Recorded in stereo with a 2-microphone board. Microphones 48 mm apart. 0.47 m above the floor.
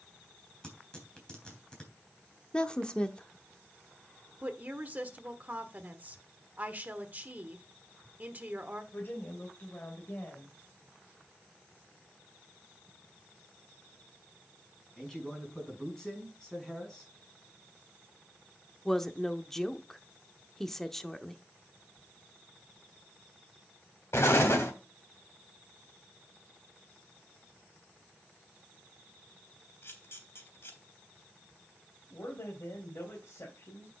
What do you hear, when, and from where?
0.6 s tearing paper: 20° left (ahead or behind), 3.5 m
2.5 s a woman speaking: 20° left (ahead or behind), 0.9 m
4.4 s a woman speaking: 35° right (ahead or behind), 1.3 m
8.9 s a woman speaking: 50° left (ahead or behind), 2.5 m
15.0 s a man speaking: 10° left (ahead or behind), 5 m
18.9 s a woman speaking: 10° left (ahead or behind), 0.7 m
24.1 s an explosion: 70° left (ahead or behind), 2.5 m
29.8 s a camera shutter: 55° left (ahead or behind), 3.5 m
32.1 s a man speaking: 70° left (ahead or behind), 2.5 m